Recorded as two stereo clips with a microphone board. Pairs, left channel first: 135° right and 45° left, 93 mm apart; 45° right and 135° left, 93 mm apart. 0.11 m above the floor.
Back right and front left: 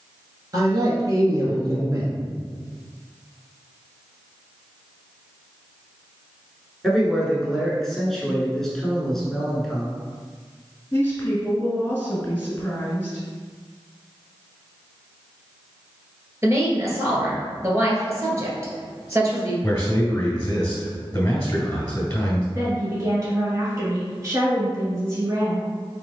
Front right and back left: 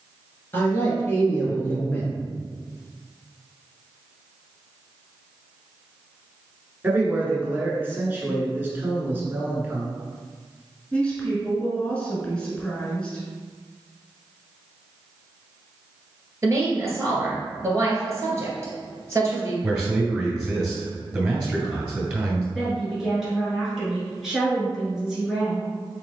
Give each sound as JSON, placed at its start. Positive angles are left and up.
{"t": 0.5, "sound": "a man speaking", "azimuth_deg": 15, "distance_m": 2.0}
{"t": 6.8, "sound": "a man speaking", "azimuth_deg": 145, "distance_m": 1.3}
{"t": 10.9, "sound": "a woman speaking", "azimuth_deg": -105, "distance_m": 1.4}
{"t": 16.4, "sound": "a woman speaking", "azimuth_deg": 85, "distance_m": 1.8}
{"t": 19.6, "sound": "a man speaking", "azimuth_deg": -170, "distance_m": 1.6}
{"t": 22.6, "sound": "a woman speaking", "azimuth_deg": 50, "distance_m": 1.8}